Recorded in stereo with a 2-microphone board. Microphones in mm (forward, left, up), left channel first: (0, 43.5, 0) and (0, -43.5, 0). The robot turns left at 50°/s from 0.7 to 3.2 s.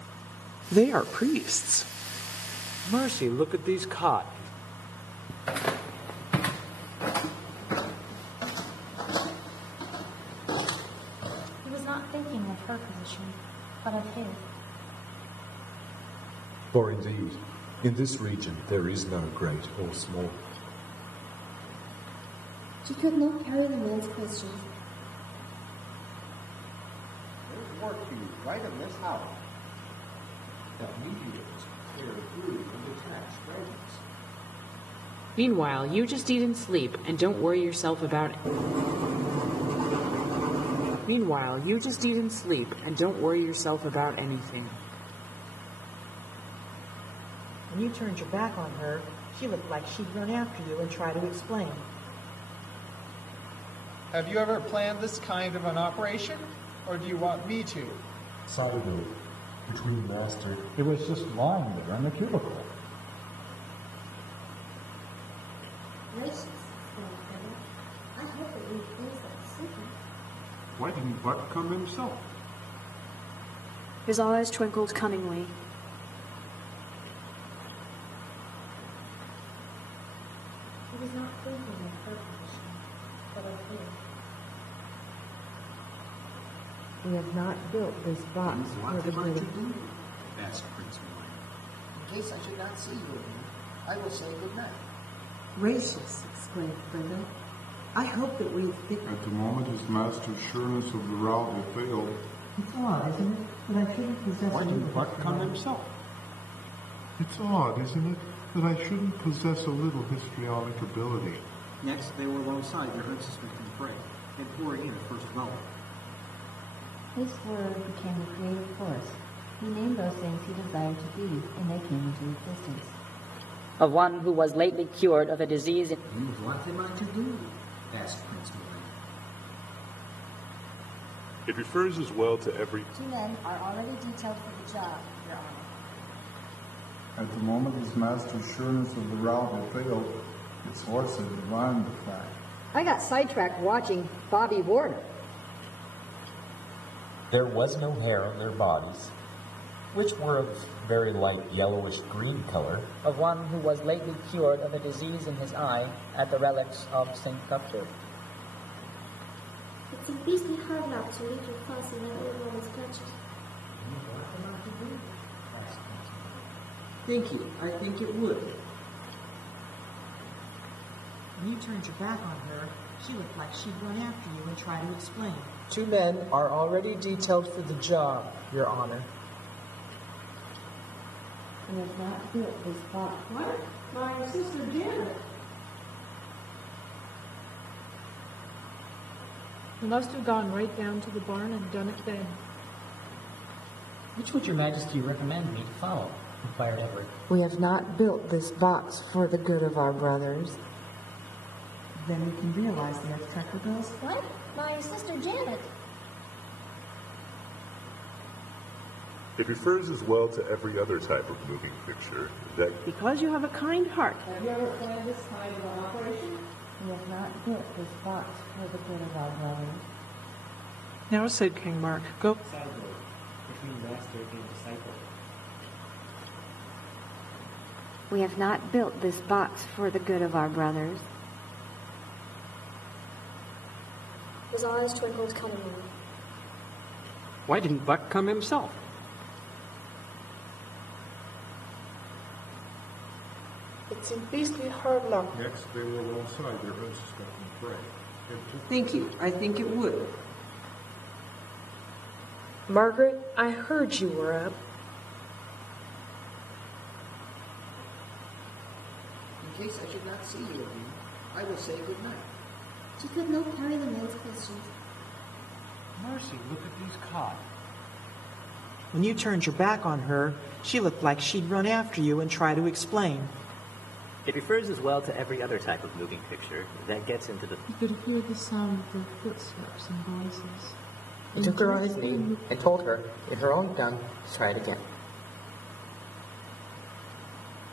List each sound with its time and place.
0.7 s a woman speaking: centre (ahead or behind), 0.7 m; by 1.9 s 15° left (ahead or behind), 0.7 m
2.9 s a man speaking: 10° right (ahead or behind), 0.8 m; by 4.5 s 20° right (ahead or behind), 0.8 m
5.3 s footsteps: 5° left (ahead or behind), 2.5 m; by 11.5 s 60° left (ahead or behind), 5 m
11.7 s a woman speaking: 60° right (ahead or behind), 3 m
16.7 s a man speaking: 55° right (ahead or behind), 1.9 m
22.9 s a woman speaking: 60° right (ahead or behind), 8 m
27.5 s a man speaking: 40° right (ahead or behind), 3 m
30.8 s a man speaking: 55° right (ahead or behind), 9 m
35.4 s a woman speaking: 10° right (ahead or behind), 1.1 m
38.5 s writing: 90° right, 5.5 m
41.1 s a woman speaking: 35° right (ahead or behind), 1.0 m
47.7 s a man speaking: 30° right (ahead or behind), 1.8 m
54.1 s a woman speaking: 5° left (ahead or behind), 1.9 m
58.5 s a man speaking: 60° left (ahead or behind), 3 m
60.8 s a man speaking: 65° right (ahead or behind), 2.5 m
66.1 s a woman speaking: 40° right (ahead or behind), 8 m
70.8 s a man speaking: 20° right (ahead or behind), 3.5 m
74.1 s a woman speaking: 5° right (ahead or behind), 1.2 m
80.9 s a woman speaking: 55° left (ahead or behind), 7 m
87.0 s a woman speaking: 35° left (ahead or behind), 1.5 m
88.4 s a man speaking: 50° right (ahead or behind), 4.5 m
92.0 s a man speaking: 60° right (ahead or behind), 4 m
95.6 s a woman speaking: 25° right (ahead or behind), 4 m
99.1 s a man speaking: 25° left (ahead or behind), 4.5 m
102.6 s a man speaking: 30° left (ahead or behind), 4.5 m
104.5 s a man speaking: 70° right (ahead or behind), 3.5 m
107.2 s a man speaking: 20° left (ahead or behind), 3.5 m
111.8 s a man speaking: 50° right (ahead or behind), 4 m
117.2 s a woman speaking: 15° left (ahead or behind), 2.5 m
123.8 s a man speaking: 15° right (ahead or behind), 0.7 m
126.1 s a man speaking: 60° right (ahead or behind), 5.5 m
131.5 s a man speaking: centre (ahead or behind), 0.8 m
132.9 s a woman speaking: 45° right (ahead or behind), 3 m
137.2 s a man speaking: 35° left (ahead or behind), 3 m
142.7 s a woman speaking: 20° left (ahead or behind), 1.1 m
147.3 s a man speaking: 60° left (ahead or behind), 1.9 m
153.0 s a man speaking: 50° right (ahead or behind), 1.8 m
159.9 s a woman speaking: 20° left (ahead or behind), 7 m
163.8 s a man speaking: 55° left (ahead or behind), 7 m
167.1 s a woman speaking: 60° right (ahead or behind), 5.5 m
171.4 s a man speaking: 65° right (ahead or behind), 3.5 m
175.7 s a woman speaking: 55° right (ahead or behind), 2 m
181.7 s a woman speaking: 65° right (ahead or behind), 8.5 m
183.3 s a woman speaking: 20° left (ahead or behind), 5.5 m
189.8 s a woman speaking: centre (ahead or behind), 1.2 m
194.2 s a man speaking: 65° right (ahead or behind), 3 m
197.3 s a woman speaking: 55° left (ahead or behind), 1.2 m
201.9 s a woman speaking: 40° left (ahead or behind), 3 m
204.0 s a woman speaking: 45° left (ahead or behind), 2 m
209.4 s a man speaking: 45° right (ahead or behind), 1.6 m
212.9 s a woman speaking: 20° right (ahead or behind), 0.8 m
214.3 s a woman speaking: 10° right (ahead or behind), 10 m
216.8 s a woman speaking: 60° right (ahead or behind), 2.5 m
221.1 s a woman speaking: 15° right (ahead or behind), 0.7 m
222.4 s a man speaking: 10° right (ahead or behind), 8 m
228.1 s a woman speaking: 15° left (ahead or behind), 0.7 m
234.5 s a woman speaking: 60° left (ahead or behind), 2.5 m
237.5 s a man speaking: 10° left (ahead or behind), 0.9 m
243.9 s a woman speaking: 10° left (ahead or behind), 1.7 m
245.3 s a man speaking: 25° left (ahead or behind), 4.5 m
248.7 s a woman speaking: 40° right (ahead or behind), 3 m
252.7 s a woman speaking: 5° left (ahead or behind), 1.3 m
259.4 s a man speaking: 70° right (ahead or behind), 5 m
263.0 s a woman speaking: 55° right (ahead or behind), 6.5 m
266.0 s a man speaking: 20° left (ahead or behind), 3 m
268.9 s a man speaking: centre (ahead or behind), 1.1 m
274.3 s a man speaking: 25° left (ahead or behind), 1.1 m
277.7 s a woman speaking: 40° left (ahead or behind), 4 m
281.4 s a man speaking: 45° left (ahead or behind), 1.8 m